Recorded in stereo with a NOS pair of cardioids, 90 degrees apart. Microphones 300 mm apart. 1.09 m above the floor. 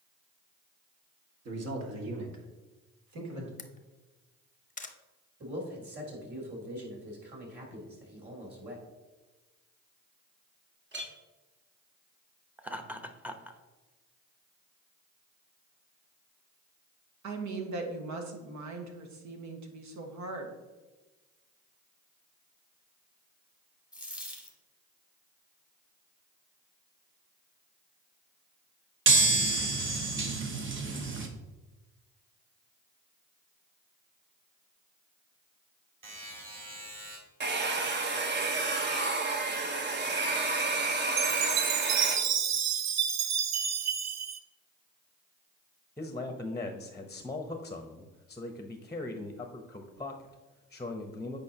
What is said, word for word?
the result as a unit. Think of it. The wolf had such a beautiful vision of his coming happiness that he almost wept. I mean that you mustn't mind her seeming to be so hard. His lamp and Ned's had small hooks on them, so they could be carried in the upper coat pocket, showing a gleam of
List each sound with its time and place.
1.4 s a man speaking: 55° right, 1.8 m; by 3.5 s 65° right, 3 m
3.6 s a camera shutter: 25° left, 0.8 m
5.4 s a man speaking: 30° right, 3.5 m
10.9 s a clink: 40° right, 1.3 m
12.6 s laughter: 5° right, 0.9 m
17.2 s a woman speaking: 70° right, 1.5 m
23.9 s a dropped coin: 5° right, 1.3 m
29.1 s a chime: 40° right, 1.0 m
36.0 s a buzzer: 40° right, 2.5 m
37.4 s a hair dryer: 35° right, 1.1 m
41.2 s a chime: 60° right, 0.7 m
46.0 s a man speaking: 10° left, 0.8 m